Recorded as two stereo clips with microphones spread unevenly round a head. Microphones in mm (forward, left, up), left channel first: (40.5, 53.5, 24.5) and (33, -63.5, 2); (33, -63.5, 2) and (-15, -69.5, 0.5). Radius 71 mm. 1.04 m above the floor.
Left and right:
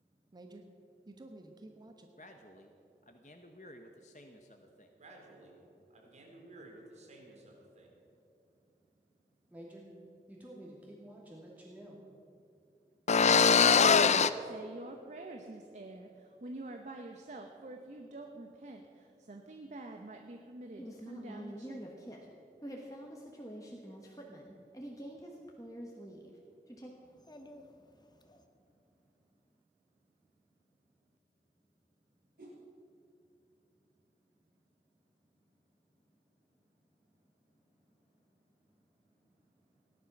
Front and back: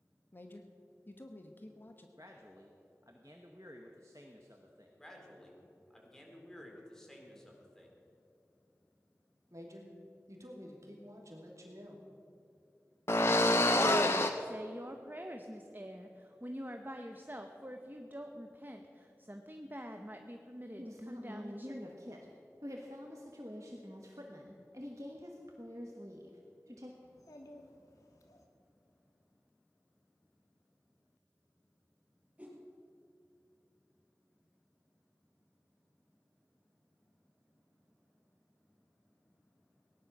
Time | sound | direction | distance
0.3 | a man speaking | 40° right | 1.1 m
2.2 | a man speaking | 130° left | 0.9 m
5.0 | a man speaking | 70° right | 4 m
9.5 | a man speaking | 170° right | 2.5 m
13.1 | a drill | 60° left | 0.5 m
14.4 | a woman speaking | 125° right | 0.9 m
20.8 | a woman speaking | 155° left | 1.2 m
27.0 | a child speaking | 30° left | 1.6 m
32.4 | a whoosh | 110° right | 3.5 m